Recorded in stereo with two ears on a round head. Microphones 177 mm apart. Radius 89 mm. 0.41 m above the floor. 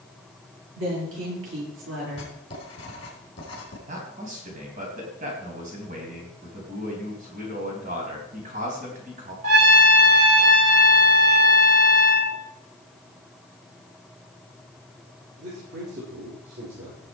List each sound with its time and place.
0.8 s a woman speaking: 75° right (ahead or behind), 8 m
2.2 s writing: 25° left (ahead or behind), 4.5 m
3.9 s a man speaking: 40° right (ahead or behind), 3 m
9.4 s a trumpet: 85° right, 3 m
15.4 s a man speaking: 70° right (ahead or behind), 8.5 m